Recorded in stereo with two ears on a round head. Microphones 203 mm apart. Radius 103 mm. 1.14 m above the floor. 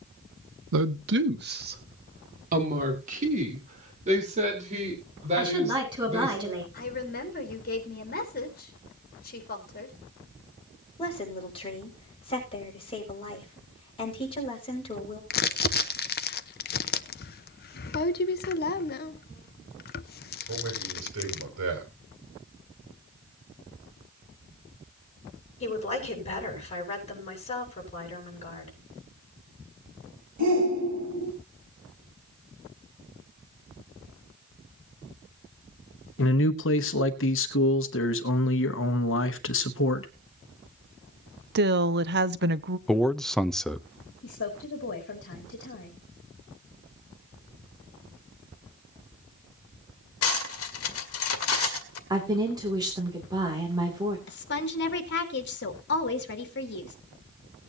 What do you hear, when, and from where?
0.7 s a woman speaking: 65° right (ahead or behind), 0.8 m; by 6.3 s 30° right (ahead or behind), 6 m
5.4 s a woman speaking: 20° right (ahead or behind), 9 m
6.7 s a woman speaking: 45° left (ahead or behind), 4 m
11.0 s a woman speaking: 25° left (ahead or behind), 6 m
15.3 s crumpling: 45° left (ahead or behind), 0.7 m
20.5 s a man speaking: 60° right (ahead or behind), 6.5 m
25.6 s a woman speaking: 30° left (ahead or behind), 7 m
30.4 s a shout: 40° right (ahead or behind), 8 m
36.2 s a man speaking: 60° left (ahead or behind), 1.1 m
41.5 s a woman speaking: 45° right (ahead or behind), 0.6 m
42.9 s a man speaking: centre (ahead or behind), 0.6 m
44.2 s a woman speaking: 55° left (ahead or behind), 2.5 m
50.2 s cutlery clinking: 70° left (ahead or behind), 1.7 m
52.1 s a woman speaking: 20° right (ahead or behind), 3 m
54.3 s a woman speaking: 55° left (ahead or behind), 2.5 m